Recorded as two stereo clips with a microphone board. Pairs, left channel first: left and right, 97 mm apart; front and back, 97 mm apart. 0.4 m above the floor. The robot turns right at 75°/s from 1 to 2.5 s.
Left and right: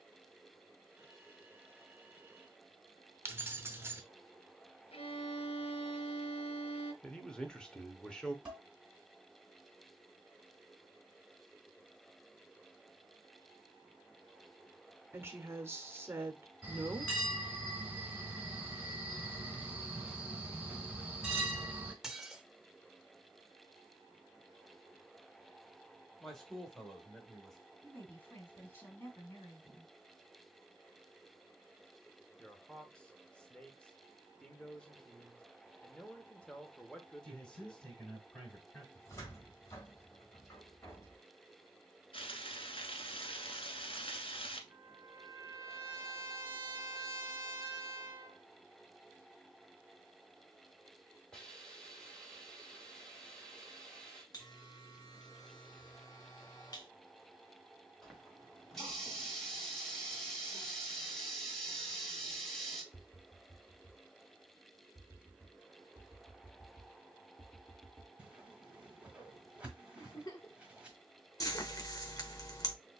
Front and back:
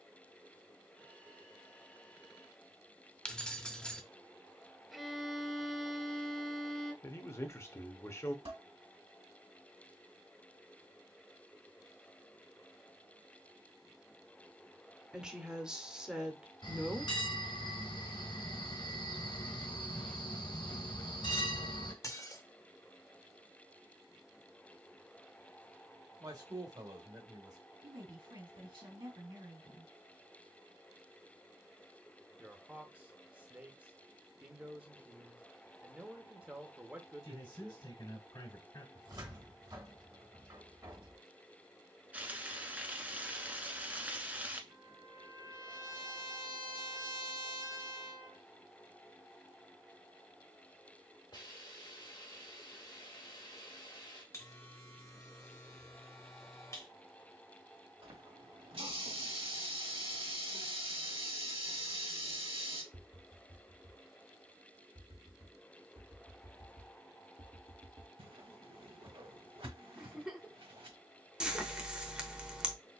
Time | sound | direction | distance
3.2 | keys jangling | 70° right | 0.6 m
4.9 | a violin | 90° left | 0.6 m
7.0 | a man speaking | 15° left | 0.8 m
8.4 | dishes clattering | 170° right | 1.9 m
15.1 | a woman speaking | 110° right | 0.8 m
16.6 | a bell | 15° right | 2 m
22.0 | dishes clattering | 10° right | 0.6 m
26.2 | a man speaking | 175° left | 1.2 m
27.8 | a woman speaking | 155° left | 3 m
32.4 | a man speaking | 150° left | 0.8 m
37.2 | a man speaking | 10° left | 2 m
39.0 | a cupboard door | 140° left | 1.4 m
42.1 | frying | 105° left | 0.9 m
44.7 | a trumpet | 150° right | 1.2 m
51.3 | a hiss | 10° left | 1.8 m
54.3 | a buzzer | 50° left | 1.0 m
58.0 | a running tap | 175° left | 1.5 m
62.9 | tapping | 160° left | 2 m
68.2 | a whoosh | 165° right | 1.2 m
70.0 | a giggle | 100° left | 0.9 m
71.4 | frying | 105° left | 0.9 m